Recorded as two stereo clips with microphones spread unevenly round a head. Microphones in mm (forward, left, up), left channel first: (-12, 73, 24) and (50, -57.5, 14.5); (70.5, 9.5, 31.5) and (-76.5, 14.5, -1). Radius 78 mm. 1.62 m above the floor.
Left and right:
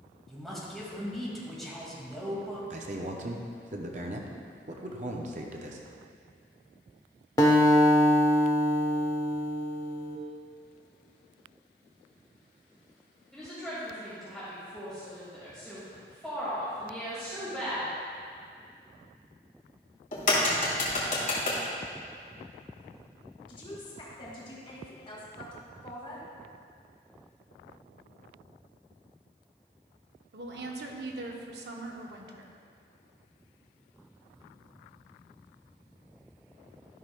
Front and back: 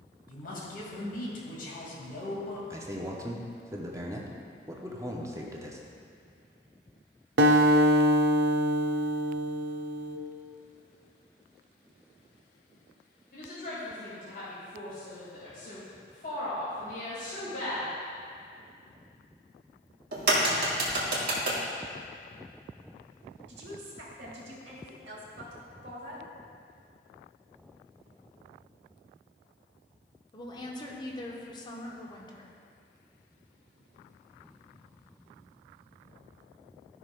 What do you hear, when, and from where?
0.3 s a man speaking: 25° left, 2 m
2.7 s a man speaking: 105° right, 0.7 m
7.4 s a guitar: 175° right, 0.6 m
13.3 s a woman speaking: 25° left, 2 m
20.1 s a crack: 160° left, 1.9 m
23.5 s a woman speaking: 175° left, 2.0 m
30.3 s a woman speaking: 60° right, 0.9 m